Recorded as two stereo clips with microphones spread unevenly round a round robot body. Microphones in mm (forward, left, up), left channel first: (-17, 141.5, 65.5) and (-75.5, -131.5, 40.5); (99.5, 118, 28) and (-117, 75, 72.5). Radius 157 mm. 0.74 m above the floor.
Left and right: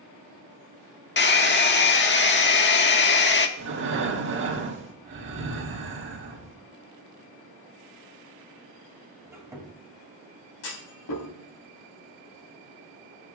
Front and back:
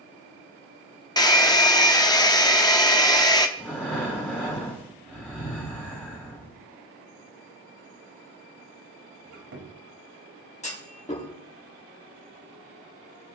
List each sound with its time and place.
1.2 s a hair dryer: 50° left, 1.1 m
3.6 s breathing: 65° right, 1.7 m
9.2 s a squeak: 175° left, 2 m
10.6 s a clunk: 70° left, 3.5 m